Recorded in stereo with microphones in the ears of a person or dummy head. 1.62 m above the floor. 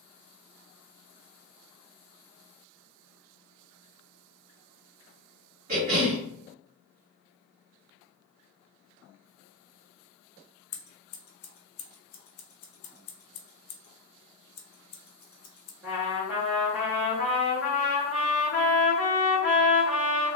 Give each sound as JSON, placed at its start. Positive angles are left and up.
{"t": 5.7, "sound": "a cough", "side_deg": -50, "distance_m": 1.0}
{"t": 10.7, "sound": "scissors", "side_deg": 80, "distance_m": 0.6}
{"t": 15.8, "sound": "a trumpet", "side_deg": -10, "distance_m": 0.6}